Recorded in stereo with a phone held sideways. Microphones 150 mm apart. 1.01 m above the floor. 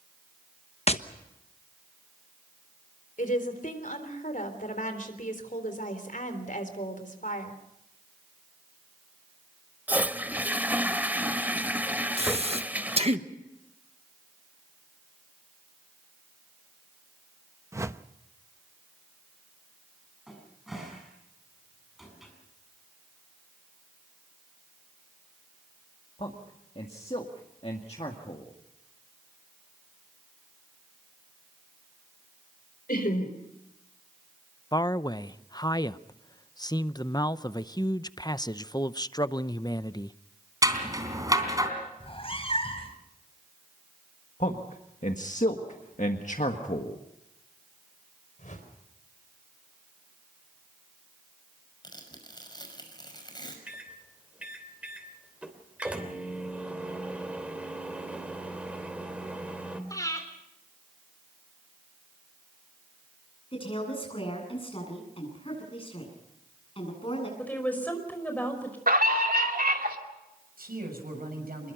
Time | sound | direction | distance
0.9 | tapping | 45° left (ahead or behind) | 1.1 m
3.2 | a woman speaking | 65° left (ahead or behind) | 3.5 m
9.9 | a toilet flushing | 10° right (ahead or behind) | 0.8 m
12.2 | breathing | 45° right (ahead or behind) | 1.1 m
17.7 | a whoosh | 20° right (ahead or behind) | 0.8 m
20.3 | a cupboard door | centre (ahead or behind) | 6.5 m
26.2 | a man speaking | 40° left (ahead or behind) | 2 m
32.9 | laughter | 80° left | 4 m
34.7 | a man speaking | 25° left (ahead or behind) | 0.6 m
40.6 | scissors | 25° right (ahead or behind) | 3 m
42.0 | a cat meowing | 40° left (ahead or behind) | 2.5 m
44.4 | a man speaking | 55° left (ahead or behind) | 1.7 m
48.4 | a whoosh | 60° left (ahead or behind) | 4.5 m
51.8 | tearing paper | 30° left (ahead or behind) | 6 m
53.7 | a microwave | 10° right (ahead or behind) | 3 m
59.9 | breathing | 25° left (ahead or behind) | 4 m
63.5 | a woman speaking | 40° left (ahead or behind) | 9 m
67.4 | a woman speaking | 10° left (ahead or behind) | 5 m
68.9 | a scream | 80° right | 2.5 m
70.6 | a man speaking | 85° right | 7 m